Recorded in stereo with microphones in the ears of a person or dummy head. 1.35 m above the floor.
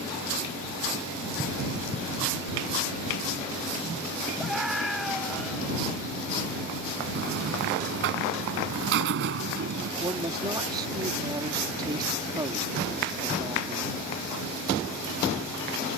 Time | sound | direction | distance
4.4 | a scream | centre (ahead or behind) | ?
7.2 | a buzzer | 60° right (ahead or behind) | ?
10.0 | a woman speaking | 20° right (ahead or behind) | ?